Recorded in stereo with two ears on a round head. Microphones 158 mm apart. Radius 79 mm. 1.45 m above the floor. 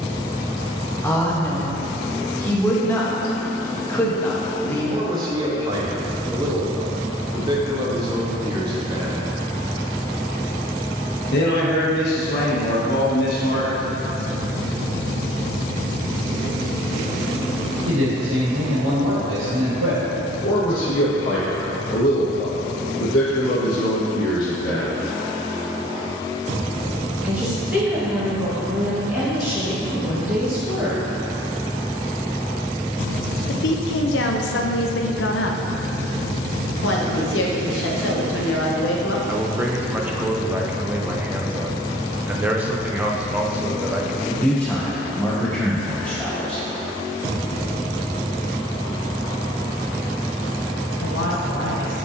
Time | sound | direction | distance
1.0 | a woman speaking | 15° left (ahead or behind) | 1.2 m
4.9 | a man speaking | 25° right (ahead or behind) | 1.2 m
11.3 | a man speaking | 65° left (ahead or behind) | 1.6 m
17.9 | a man speaking | 85° right | 2 m
20.4 | a man speaking | 75° left (ahead or behind) | 1.4 m
27.2 | a woman speaking | 10° right (ahead or behind) | 1.4 m
33.5 | a woman speaking | 75° left (ahead or behind) | 0.6 m
36.8 | a woman speaking | 75° left (ahead or behind) | 1.0 m
39.3 | a man speaking | 10° right (ahead or behind) | 0.7 m
44.3 | a man speaking | 5° left (ahead or behind) | 0.6 m
51.0 | a man speaking | 85° left | 1.9 m